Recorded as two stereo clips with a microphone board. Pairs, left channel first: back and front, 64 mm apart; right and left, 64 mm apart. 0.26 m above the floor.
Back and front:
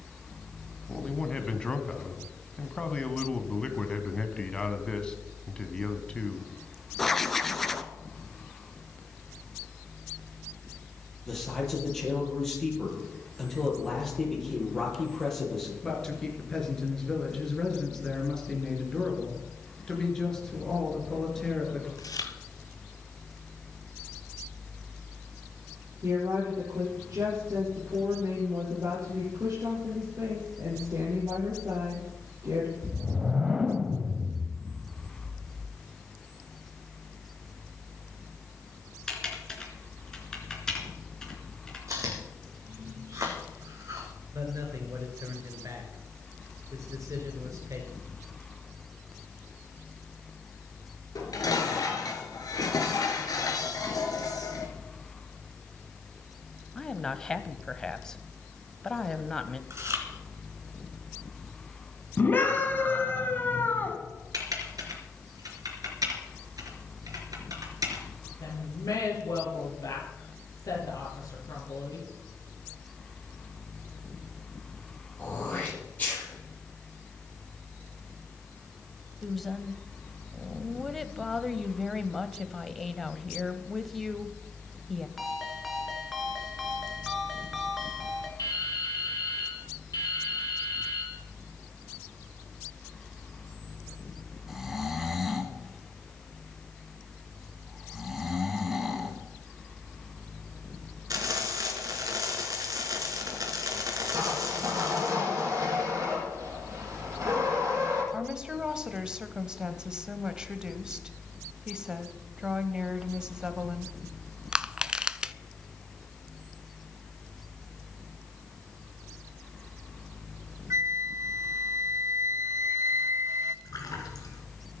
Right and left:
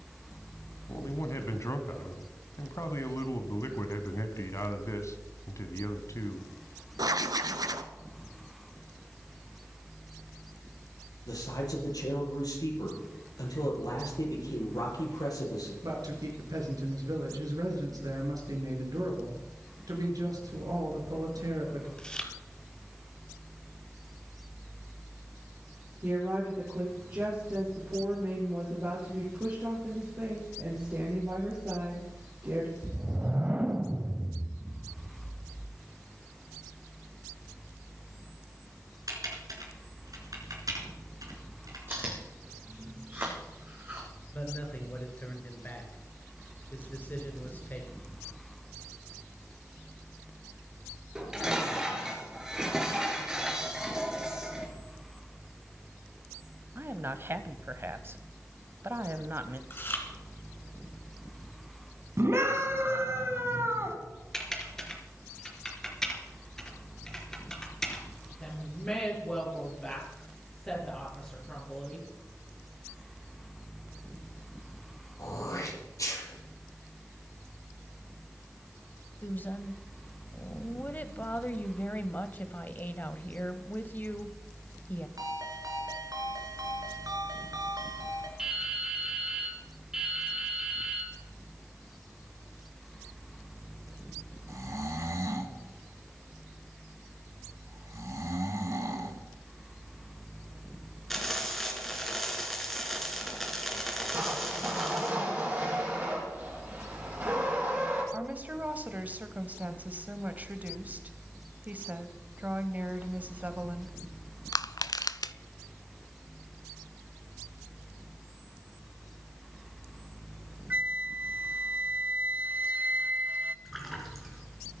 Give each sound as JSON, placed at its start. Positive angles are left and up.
{"t": 0.9, "sound": "a man speaking", "azimuth_deg": -110, "distance_m": 1.9}
{"t": 7.0, "sound": "writing", "azimuth_deg": 95, "distance_m": 0.8}
{"t": 11.3, "sound": "a man speaking", "azimuth_deg": -95, "distance_m": 7.0}
{"t": 15.8, "sound": "a man speaking", "azimuth_deg": 100, "distance_m": 5.0}
{"t": 22.0, "sound": "chewing", "azimuth_deg": -165, "distance_m": 1.7}
{"t": 26.0, "sound": "a woman speaking", "azimuth_deg": 45, "distance_m": 6.5}
{"t": 32.8, "sound": "a whoosh", "azimuth_deg": 65, "distance_m": 0.9}
{"t": 39.1, "sound": "typing on a keyboard", "azimuth_deg": 100, "distance_m": 4.0}
{"t": 41.9, "sound": "chewing", "azimuth_deg": 35, "distance_m": 5.0}
{"t": 44.3, "sound": "a man speaking", "azimuth_deg": -30, "distance_m": 4.0}
{"t": 51.1, "sound": "dishes clattering", "azimuth_deg": 170, "distance_m": 3.0}
{"t": 56.8, "sound": "a woman speaking", "azimuth_deg": 105, "distance_m": 1.1}
{"t": 59.7, "sound": "chewing", "azimuth_deg": -40, "distance_m": 3.0}
{"t": 62.2, "sound": "a scream", "azimuth_deg": 125, "distance_m": 2.5}
{"t": 64.3, "sound": "typing on a keyboard", "azimuth_deg": -5, "distance_m": 4.0}
{"t": 68.4, "sound": "a woman speaking", "azimuth_deg": -160, "distance_m": 5.5}
{"t": 75.2, "sound": "throat clearing", "azimuth_deg": -120, "distance_m": 9.0}
{"t": 79.2, "sound": "a woman speaking", "azimuth_deg": -95, "distance_m": 1.1}
{"t": 85.2, "sound": "a ringtone", "azimuth_deg": 90, "distance_m": 1.7}
{"t": 88.4, "sound": "dripping", "azimuth_deg": 170, "distance_m": 4.0}
{"t": 94.5, "sound": "snoring", "azimuth_deg": 80, "distance_m": 2.0}
{"t": 101.1, "sound": "frying", "azimuth_deg": 0, "distance_m": 3.5}
{"t": 104.1, "sound": "sawing", "azimuth_deg": 30, "distance_m": 6.5}
{"t": 108.1, "sound": "a woman speaking", "azimuth_deg": 60, "distance_m": 1.2}
{"t": 114.5, "sound": "crushing", "azimuth_deg": -75, "distance_m": 0.5}
{"t": 120.7, "sound": "a flute", "azimuth_deg": 30, "distance_m": 0.6}
{"t": 123.7, "sound": "a splash", "azimuth_deg": -175, "distance_m": 3.5}